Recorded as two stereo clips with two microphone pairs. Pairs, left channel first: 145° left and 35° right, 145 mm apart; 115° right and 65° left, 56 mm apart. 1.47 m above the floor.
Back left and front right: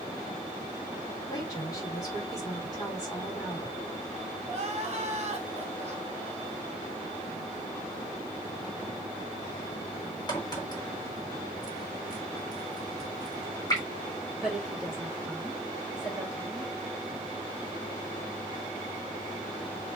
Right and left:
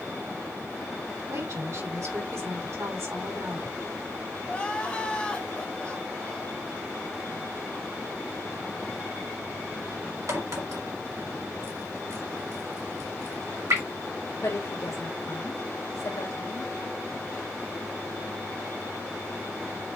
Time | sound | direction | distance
1.3 | a woman speaking | 80° left | 3.5 m
4.5 | crying | 50° right | 1.1 m
10.3 | a crack | 80° left | 2 m
14.4 | a woman speaking | 120° right | 2.5 m